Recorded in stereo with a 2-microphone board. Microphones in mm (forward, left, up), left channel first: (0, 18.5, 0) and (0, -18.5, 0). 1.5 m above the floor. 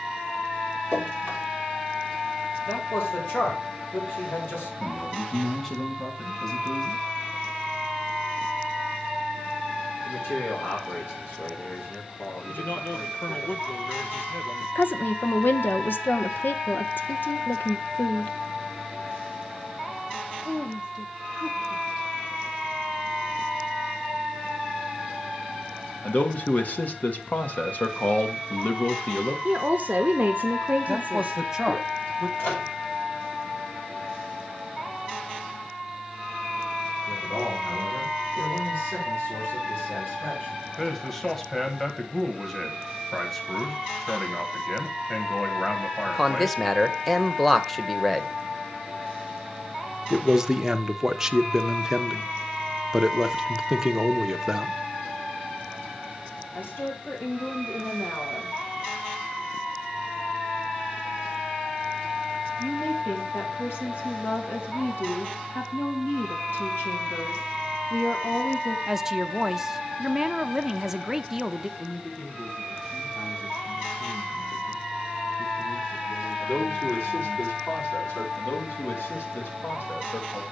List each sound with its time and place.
0.9 s dripping: 65° left (ahead or behind), 4.5 m
2.7 s a man speaking: 70° left (ahead or behind), 4 m
4.8 s a man speaking: 20° left (ahead or behind), 2.5 m
10.0 s a man speaking: 70° left (ahead or behind), 3 m
12.5 s a man speaking: 75° left (ahead or behind), 1.0 m
14.8 s a woman speaking: 70° left (ahead or behind), 0.8 m
20.4 s a woman speaking: centre (ahead or behind), 0.8 m
26.0 s a man speaking: 50° left (ahead or behind), 1.3 m
29.4 s a woman speaking: 50° right (ahead or behind), 0.7 m
30.9 s a man speaking: 20° right (ahead or behind), 1.0 m
32.4 s a microwave: 75° left (ahead or behind), 6 m
37.1 s a man speaking: 90° left, 6 m
40.8 s a man speaking: 10° left (ahead or behind), 1.5 m
46.1 s a man speaking: centre (ahead or behind), 0.9 m
50.1 s a man speaking: 15° right (ahead or behind), 0.7 m
56.5 s a woman speaking: 60° left (ahead or behind), 3 m
62.6 s a woman speaking: 70° left (ahead or behind), 3 m
68.9 s a woman speaking: 15° right (ahead or behind), 0.6 m
71.8 s a man speaking: 30° left (ahead or behind), 3 m
76.4 s a man speaking: 70° left (ahead or behind), 4 m
78.4 s a man speaking: 80° left, 2 m